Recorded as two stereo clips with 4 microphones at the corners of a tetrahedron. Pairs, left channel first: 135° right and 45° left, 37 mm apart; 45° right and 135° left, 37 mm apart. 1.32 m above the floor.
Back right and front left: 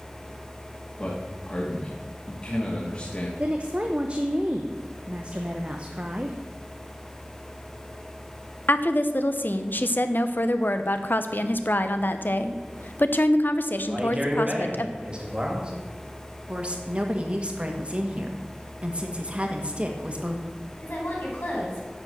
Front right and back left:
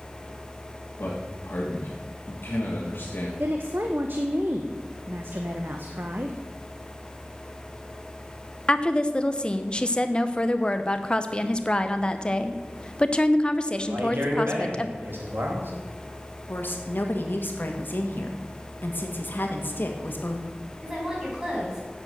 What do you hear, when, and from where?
1.0 s a man speaking: 70° right, 2 m
3.4 s a woman speaking: 100° left, 0.9 m
8.7 s a woman speaking: 110° right, 0.9 m
13.9 s a man speaking: 110° left, 2.5 m
16.5 s a woman speaking: 10° right, 1.7 m
20.8 s a woman speaking: 150° right, 5.5 m